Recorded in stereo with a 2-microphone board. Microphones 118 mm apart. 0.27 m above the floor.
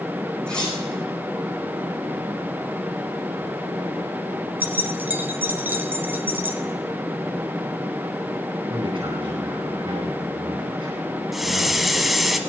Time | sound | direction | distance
0.5 | cutlery clinking | 5° left (ahead or behind) | 9.5 m
4.6 | keys jangling | 15° right (ahead or behind) | 1.9 m
8.7 | a man speaking | 45° right (ahead or behind) | 3 m
11.3 | a hiss | centre (ahead or behind) | 1.3 m